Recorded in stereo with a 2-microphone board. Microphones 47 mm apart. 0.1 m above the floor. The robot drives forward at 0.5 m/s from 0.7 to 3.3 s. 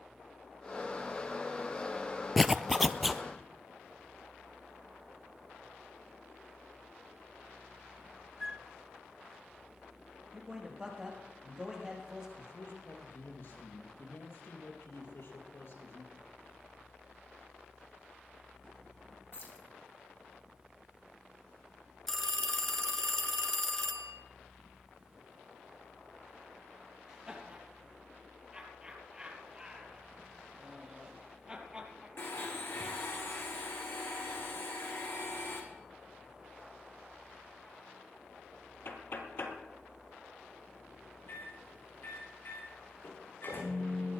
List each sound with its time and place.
2.4 s a zipper: 5° right (ahead or behind), 0.5 m; by 3.2 s centre (ahead or behind), 0.9 m
8.4 s a flute: 15° right (ahead or behind), 0.6 m
10.3 s a man speaking: 15° right (ahead or behind), 6 m
12.4 s a man speaking: 60° left (ahead or behind), 3.5 m
19.3 s keys jangling: 55° left (ahead or behind), 4 m
22.1 s a phone ringing: 10° left (ahead or behind), 1.1 m
27.1 s laughter: 20° right (ahead or behind), 3.5 m
32.2 s a blender: 60° left (ahead or behind), 3 m
38.9 s knocking: 55° left (ahead or behind), 2.0 m
41.3 s a microwave: 55° left (ahead or behind), 8.5 m